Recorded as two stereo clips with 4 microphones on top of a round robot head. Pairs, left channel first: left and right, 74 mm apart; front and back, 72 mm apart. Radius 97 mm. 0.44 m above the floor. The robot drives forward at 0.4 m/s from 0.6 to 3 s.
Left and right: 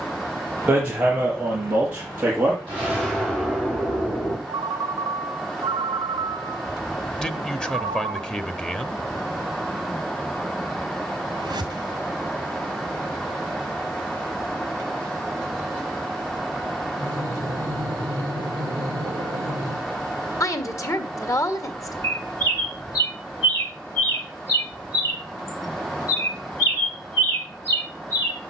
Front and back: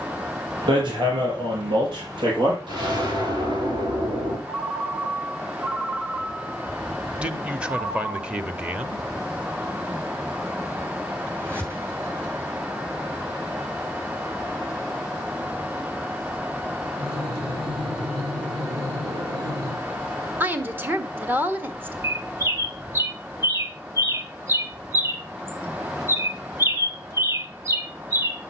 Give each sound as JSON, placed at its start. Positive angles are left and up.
{"t": 0.7, "sound": "hammering", "azimuth_deg": -165, "distance_m": 5.5}
{"t": 2.7, "sound": "an explosion", "azimuth_deg": 165, "distance_m": 7.0}
{"t": 4.5, "sound": "a ringtone", "azimuth_deg": -110, "distance_m": 0.8}
{"t": 7.2, "sound": "a man speaking", "azimuth_deg": 140, "distance_m": 1.2}
{"t": 11.3, "sound": "a whoosh", "azimuth_deg": -120, "distance_m": 2.0}
{"t": 17.0, "sound": "breathing", "azimuth_deg": -155, "distance_m": 4.0}
{"t": 20.4, "sound": "a woman speaking", "azimuth_deg": 125, "distance_m": 1.8}
{"t": 22.0, "sound": "a bird", "azimuth_deg": 130, "distance_m": 2.5}